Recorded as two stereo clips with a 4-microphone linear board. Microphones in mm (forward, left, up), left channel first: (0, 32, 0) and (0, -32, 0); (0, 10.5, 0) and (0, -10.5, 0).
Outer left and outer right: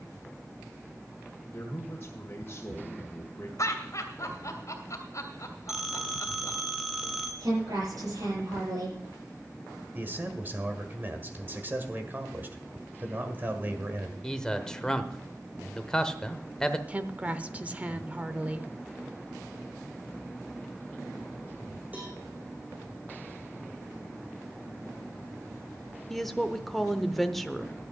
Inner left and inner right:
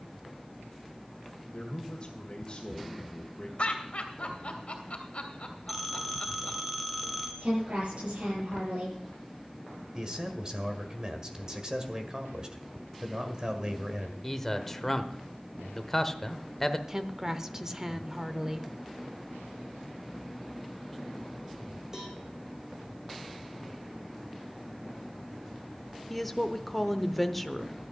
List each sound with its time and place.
1.5 s a man speaking: 30° left (ahead or behind), 2 m
3.6 s laughter: 55° left (ahead or behind), 2.5 m
5.7 s a phone ringing: 5° right (ahead or behind), 3 m
7.4 s a woman speaking: 70° right (ahead or behind), 8.5 m
9.9 s a man speaking: 30° right (ahead or behind), 1.7 m
14.2 s a man speaking: 10° left (ahead or behind), 1.0 m
16.9 s a woman speaking: 25° right (ahead or behind), 0.8 m
21.9 s a cowbell: 25° right (ahead or behind), 4 m
26.1 s a woman speaking: centre (ahead or behind), 0.8 m